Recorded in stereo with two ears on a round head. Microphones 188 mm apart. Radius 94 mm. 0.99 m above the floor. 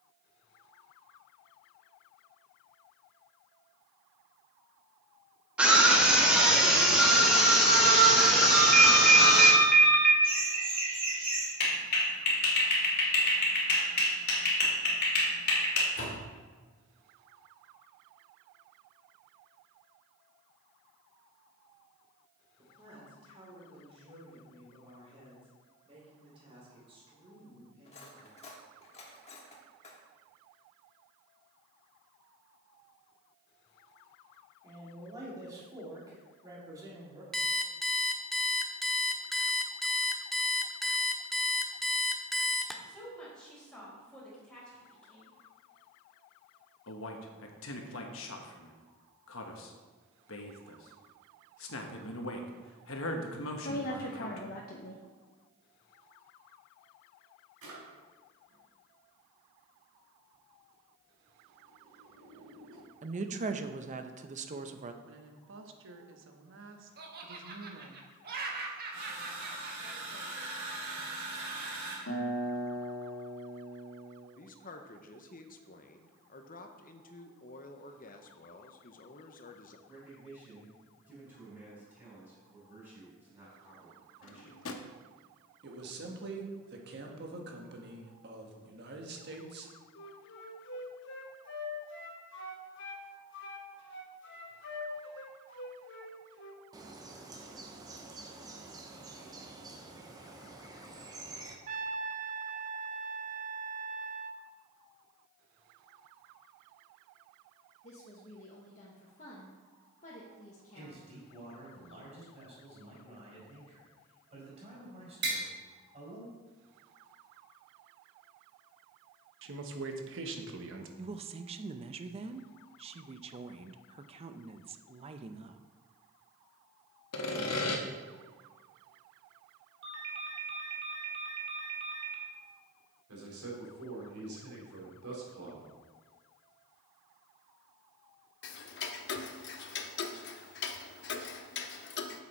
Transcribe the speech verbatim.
Extremely painful. And we'll lay this fork representing work. So much she saw before the catastrophe came. A white actinic light shot from him, caught us, bathed us, snapped him in awake, had heard the commotion. Right after Carter left me. A new treasure was added to the stores of our... An imposture is a mask that is new life. These cartridges, he explained, are dropped into oil or gas wells whose owners are designed. Recognition given to a man's talent or virtue is not proper friendship. It was simply the camp of a company of United States This was really only done for fun, but it pleased Ken. It was deep water, the largest vessels might ride at anchor. But at the time of my story, alone. She must wait patiently until... You will sanction the measure then? She rejoined, her countenance lighting up. As I said before, he is heading for the Dust Club.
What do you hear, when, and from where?
5.6 s a scream: 5° right (ahead or behind), 1.6 m; by 9.5 s centre (ahead or behind), 4 m
8.5 s a ringtone: 5° left (ahead or behind), 3.5 m
10.2 s laughter: 40° right (ahead or behind), 3.5 m
11.6 s a clap: 50° left (ahead or behind), 2.5 m
16.0 s a door slam: 40° left (ahead or behind), 1.9 m
22.6 s a woman speaking: 25° right (ahead or behind), 3.5 m
27.9 s cutlery clinking: 30° left (ahead or behind), 1.2 m
34.6 s a man speaking: 15° right (ahead or behind), 2.5 m
37.3 s an alarm clock: centre (ahead or behind), 0.8 m
42.9 s a woman speaking: 5° left (ahead or behind), 3.5 m
46.9 s a man speaking: 70° left (ahead or behind), 1.3 m
53.6 s a woman speaking: 45° left (ahead or behind), 0.9 m
57.6 s a drawer: 75° right (ahead or behind), 4.5 m
63.0 s a woman speaking: 35° right (ahead or behind), 0.7 m
65.0 s a woman speaking: 65° right (ahead or behind), 1.1 m
67.0 s laughter: 45° right (ahead or behind), 1.7 m
68.9 s crushing: 65° right (ahead or behind), 4.5 m
72.1 s a guitar: 70° left (ahead or behind), 1.9 m
74.4 s a man speaking: 40° left (ahead or behind), 0.8 m
79.9 s a man speaking: 10° right (ahead or behind), 4 m
84.2 s a drawer: 70° left (ahead or behind), 0.7 m
85.6 s a man speaking: 50° right (ahead or behind), 1.5 m
90.0 s a flute: 60° left (ahead or behind), 1.4 m
96.7 s a bird: 20° right (ahead or behind), 1.0 m
101.7 s a trumpet: 40° right (ahead or behind), 0.6 m
107.8 s a woman speaking: 35° left (ahead or behind), 1.3 m
110.7 s a man speaking: 30° right (ahead or behind), 4.5 m
115.2 s tapping: 55° right (ahead or behind), 2 m
119.4 s a man speaking: 65° right (ahead or behind), 1.1 m
121.0 s a woman speaking: 30° right (ahead or behind), 0.5 m
127.1 s sawing: 85° left, 1.2 m
129.8 s a ringtone: 55° right (ahead or behind), 1.7 m
133.1 s a man speaking: 80° right, 3.5 m
138.4 s ticking: 55° left (ahead or behind), 0.7 m